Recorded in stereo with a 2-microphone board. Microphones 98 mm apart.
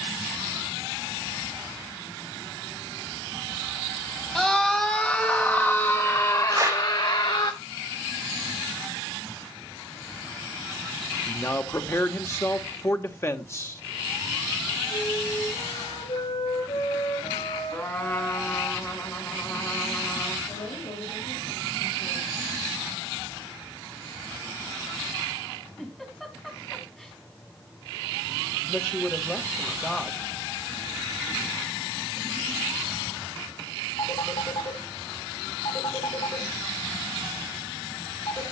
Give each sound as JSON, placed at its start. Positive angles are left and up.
{"t": 4.3, "sound": "a scream", "side_deg": 5, "distance_m": 3.0}
{"t": 6.5, "sound": "a clap", "side_deg": -35, "distance_m": 2.0}
{"t": 11.3, "sound": "a man speaking", "side_deg": 25, "distance_m": 1.0}
{"t": 14.9, "sound": "a flute", "side_deg": 85, "distance_m": 8.5}
{"t": 17.7, "sound": "a trumpet", "side_deg": 25, "distance_m": 4.5}
{"t": 20.5, "sound": "a woman speaking", "side_deg": 75, "distance_m": 8.0}
{"t": 25.8, "sound": "a giggle", "side_deg": 5, "distance_m": 3.5}
{"t": 28.7, "sound": "a woman speaking", "side_deg": 10, "distance_m": 1.7}
{"t": 34.0, "sound": "a phone ringing", "side_deg": 60, "distance_m": 3.0}